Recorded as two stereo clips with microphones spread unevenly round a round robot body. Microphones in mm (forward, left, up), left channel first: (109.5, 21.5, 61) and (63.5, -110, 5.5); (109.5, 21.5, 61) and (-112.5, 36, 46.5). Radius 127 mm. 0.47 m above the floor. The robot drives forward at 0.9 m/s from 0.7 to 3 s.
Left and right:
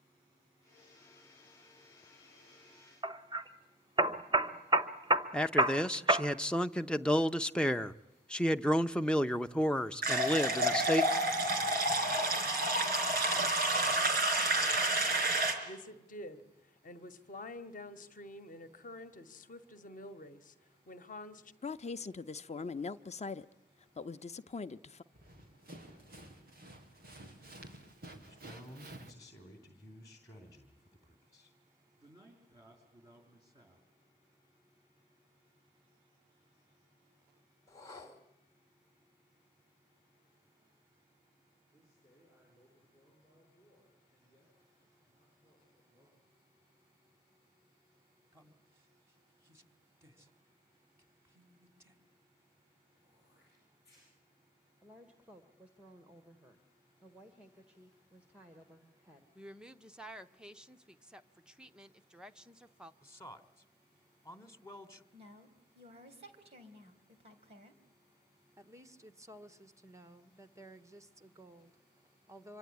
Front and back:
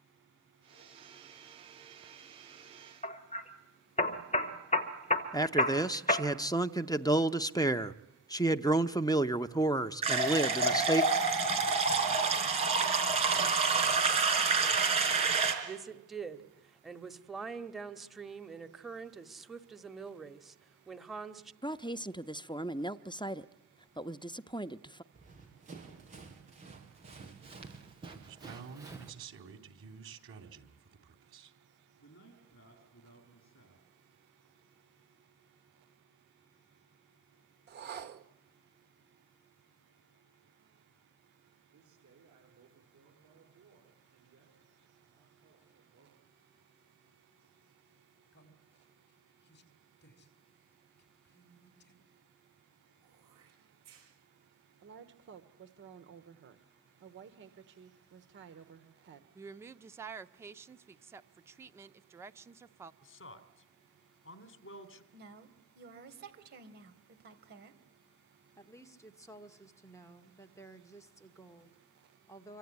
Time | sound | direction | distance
3.0 | hammering | 65° right | 1.5 m
5.3 | a man speaking | 60° right | 0.7 m
10.0 | a running tap | 120° right | 4 m
15.6 | a woman speaking | 90° left | 1.4 m
21.6 | a woman speaking | 45° left | 0.7 m
25.1 | running footsteps | 125° right | 8.5 m
28.1 | a man speaking | 150° left | 3.5 m
32.0 | a man speaking | 55° right | 5.5 m
37.7 | a whoosh | 155° left | 1.5 m
41.7 | a man speaking | 160° left | 9.5 m
48.3 | a man speaking | 50° right | 4 m
53.0 | throat clearing | 175° left | 9 m
54.8 | a woman speaking | 175° right | 1.5 m
59.4 | a woman speaking | 125° right | 0.9 m
63.0 | a man speaking | 10° right | 2 m
65.1 | a woman speaking | 140° right | 3 m
68.6 | a woman speaking | 80° right | 1.7 m